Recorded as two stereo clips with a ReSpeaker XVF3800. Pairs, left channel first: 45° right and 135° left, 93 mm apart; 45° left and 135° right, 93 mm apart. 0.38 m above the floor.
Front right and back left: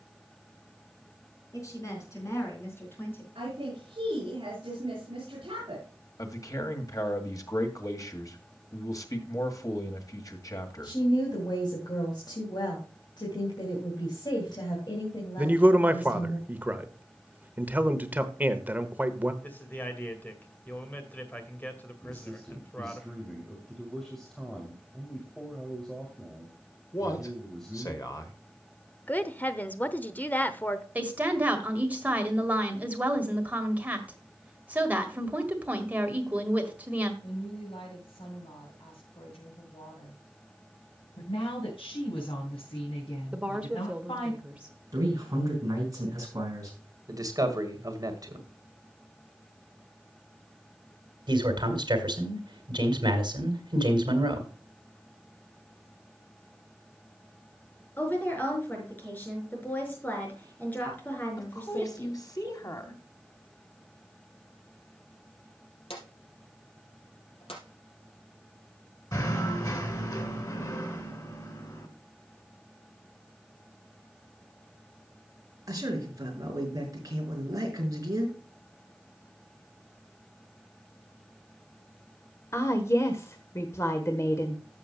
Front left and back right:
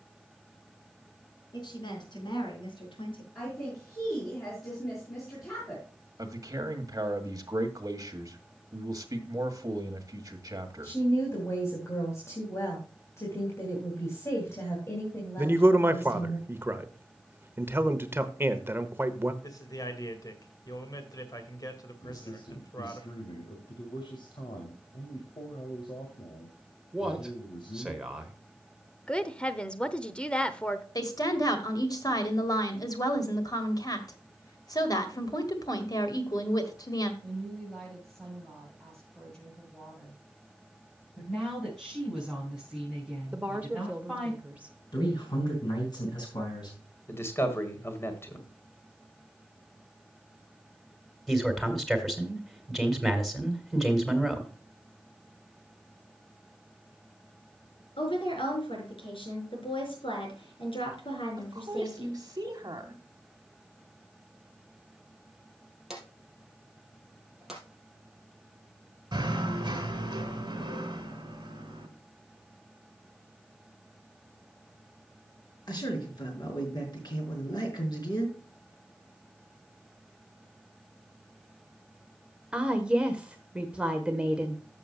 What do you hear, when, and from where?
1.5 s a woman speaking: 10° left, 4.5 m; by 3.2 s 20° left, 4 m
3.4 s a woman speaking: 100° left, 6.5 m
6.2 s a man speaking: 90° right, 1.9 m
10.8 s a woman speaking: 15° right, 3 m
15.4 s a man speaking: 170° right, 1.0 m
19.4 s a man speaking: 20° left, 2.0 m
22.0 s a man speaking: 40° left, 2 m
26.9 s a man speaking: 55° right, 1.6 m
29.1 s a woman speaking: 15° right, 0.8 m
30.9 s a woman speaking: 70° left, 1.8 m
37.2 s a woman speaking: 40° right, 6.5 m
41.2 s a woman speaking: 40° right, 4.5 m
43.3 s a woman speaking: 170° right, 1.2 m
44.9 s a man speaking: 85° left, 5.5 m
47.1 s a man speaking: 100° left, 2.0 m
51.3 s a man speaking: 135° left, 2.5 m
58.0 s a woman speaking: 25° left, 5 m
61.4 s a woman speaking: 90° right, 2.5 m
65.9 s a drawer: 50° right, 3.5 m
69.1 s knocking: 95° right, 2.5 m
75.7 s a man speaking: 85° left, 4.5 m
82.5 s a woman speaking: 65° right, 1.3 m